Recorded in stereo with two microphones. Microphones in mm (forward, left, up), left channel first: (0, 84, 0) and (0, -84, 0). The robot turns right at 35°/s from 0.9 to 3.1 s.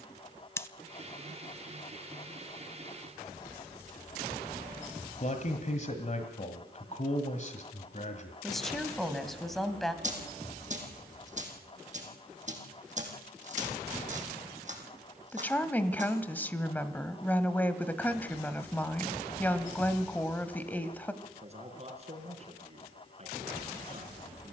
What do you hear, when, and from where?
0.6 s scissors: 15° left (ahead or behind), 0.6 m
5.2 s a man speaking: 45° left (ahead or behind), 1.7 m
8.4 s a woman speaking: centre (ahead or behind), 1.9 m
10.0 s a dropped coin: 45° right (ahead or behind), 3.5 m
15.3 s a woman speaking: 10° left (ahead or behind), 1.4 m
21.2 s a man speaking: 40° right (ahead or behind), 4.5 m